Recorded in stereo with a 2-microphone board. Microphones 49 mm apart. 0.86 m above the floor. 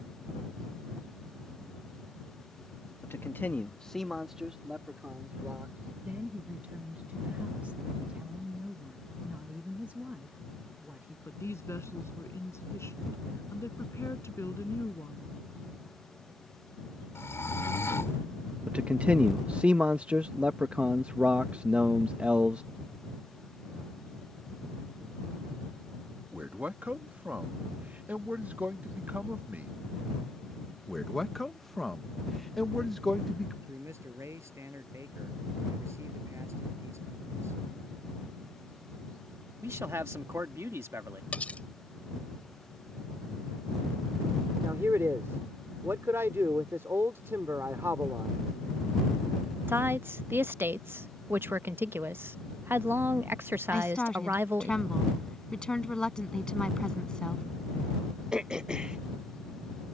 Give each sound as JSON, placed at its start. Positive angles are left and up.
{"t": 3.0, "sound": "a man speaking", "side_deg": 60}
{"t": 6.0, "sound": "a woman speaking", "side_deg": -30}
{"t": 11.2, "sound": "a woman speaking", "side_deg": 75}
{"t": 17.1, "sound": "snoring", "side_deg": 70}
{"t": 18.7, "sound": "a man speaking", "side_deg": -30}
{"t": 26.3, "sound": "a man speaking", "side_deg": -35}
{"t": 30.9, "sound": "a man speaking", "side_deg": 5}
{"t": 33.6, "sound": "a man speaking", "side_deg": -75}
{"t": 39.6, "sound": "a man speaking", "side_deg": -70}
{"t": 41.3, "sound": "cutlery clinking", "side_deg": 35}
{"t": 44.6, "sound": "a man speaking", "side_deg": -70}
{"t": 49.7, "sound": "a woman speaking", "side_deg": -55}
{"t": 53.7, "sound": "a woman speaking", "side_deg": 20}
{"t": 58.3, "sound": "throat clearing", "side_deg": -15}